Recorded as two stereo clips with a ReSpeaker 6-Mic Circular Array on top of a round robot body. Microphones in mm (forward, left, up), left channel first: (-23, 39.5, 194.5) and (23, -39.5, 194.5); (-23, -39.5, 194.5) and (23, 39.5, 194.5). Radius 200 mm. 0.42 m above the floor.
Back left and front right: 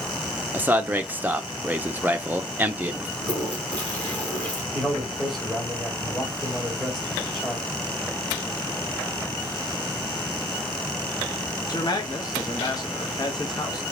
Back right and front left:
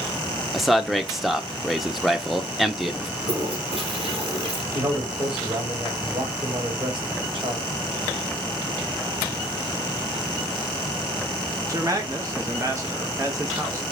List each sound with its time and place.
0.5 s a man speaking: 30° right, 0.8 m
3.2 s a toilet flushing: 45° left, 1.9 m
4.7 s a man speaking: 30° left, 3 m
11.7 s a man speaking: 100° left, 1.2 m